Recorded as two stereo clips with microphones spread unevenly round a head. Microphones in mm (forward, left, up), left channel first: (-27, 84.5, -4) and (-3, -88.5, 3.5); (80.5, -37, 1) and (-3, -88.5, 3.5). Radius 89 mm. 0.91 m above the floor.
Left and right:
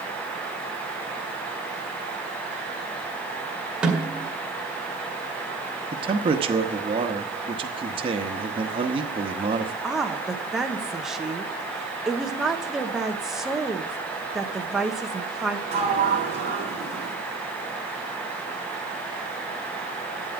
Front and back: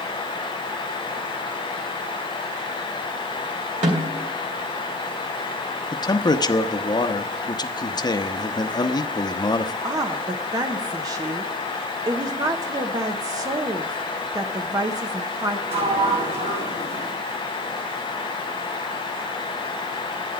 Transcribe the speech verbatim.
The temperature of the water which it contained had been unequally modified. Ah, but then, says she, it was not to their bad souls that the vices and crime.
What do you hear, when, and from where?
3.8 s a snare drum: 165° right, 2.0 m
5.9 s a man speaking: 15° right, 0.8 m
9.8 s a woman speaking: 170° right, 0.9 m
15.7 s a sliding door: 140° right, 3.5 m